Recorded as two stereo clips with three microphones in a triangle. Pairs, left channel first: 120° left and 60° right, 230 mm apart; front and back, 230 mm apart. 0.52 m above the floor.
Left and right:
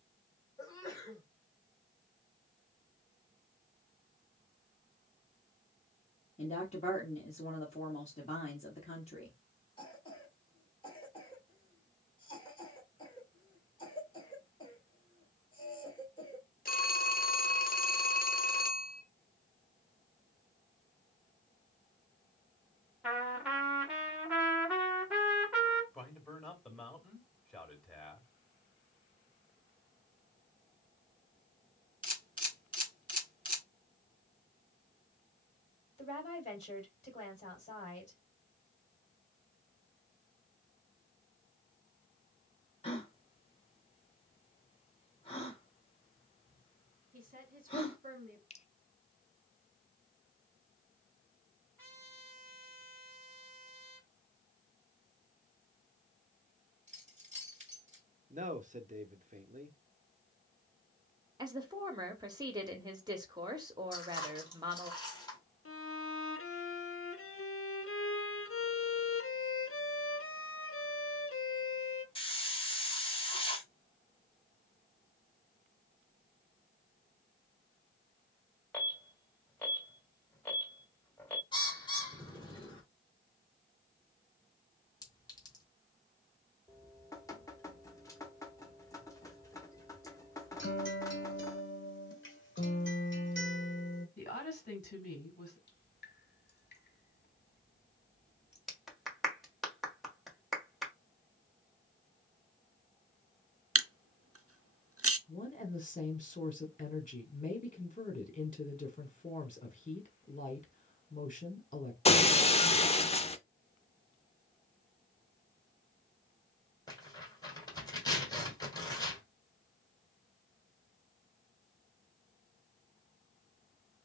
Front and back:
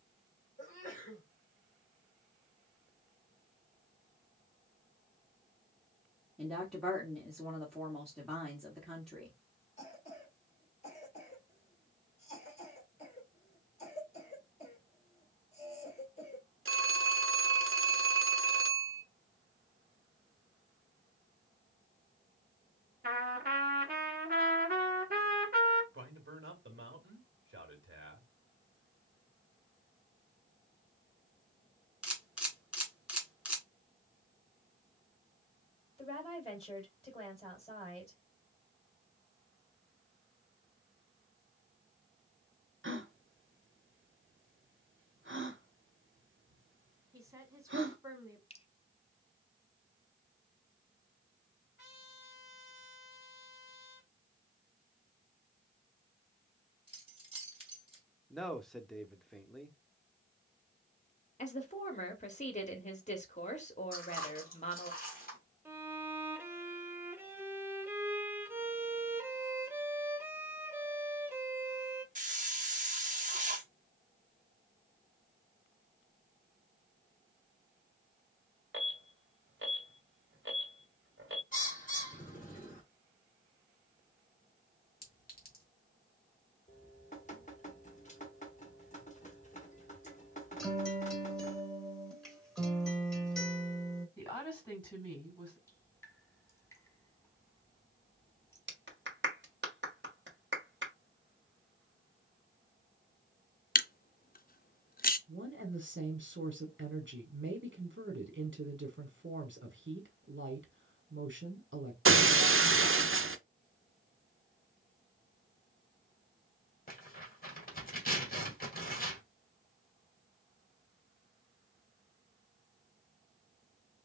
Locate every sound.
0.6 s a sneeze: 45° left, 2.5 m
6.4 s a woman speaking: 85° left, 1.4 m
9.8 s a cough: 55° left, 2.5 m
16.6 s a phone ringing: 165° left, 1.0 m
23.0 s a trumpet: 145° right, 1.9 m
25.9 s a man speaking: 155° right, 2 m
32.0 s a camera shutter: 95° right, 1.8 m
36.0 s a woman speaking: 60° left, 3 m
42.8 s a gasp: straight behind, 1.4 m
47.1 s a woman speaking: 105° right, 1.9 m
48.5 s dripping: 60° left, 0.6 m
51.8 s a trumpet: 35° left, 2.5 m
56.9 s keys jangling: 115° right, 2 m
58.3 s a man speaking: 90° right, 0.9 m
61.4 s a woman speaking: 5° right, 1.1 m
63.9 s chewing: 50° left, 2 m
65.7 s a violin: 100° left, 0.7 m
72.2 s a hiss: 165° left, 1.2 m
78.7 s an alarm: 160° right, 1.9 m
81.5 s a bird: 50° left, 2 m
85.0 s a clink: 45° left, 2 m
86.7 s dripping: 45° left, 1.3 m
90.6 s a guitar: 85° left, 1.5 m
94.2 s a woman speaking: 65° left, 3 m
95.7 s dripping: 80° left, 1.6 m
98.7 s a clap: 150° right, 1.4 m
103.8 s a camera shutter: 55° right, 0.6 m
105.3 s a woman speaking: 175° left, 1.6 m
112.0 s breaking glass: 175° left, 0.5 m
116.9 s tearing paper: 45° left, 2.5 m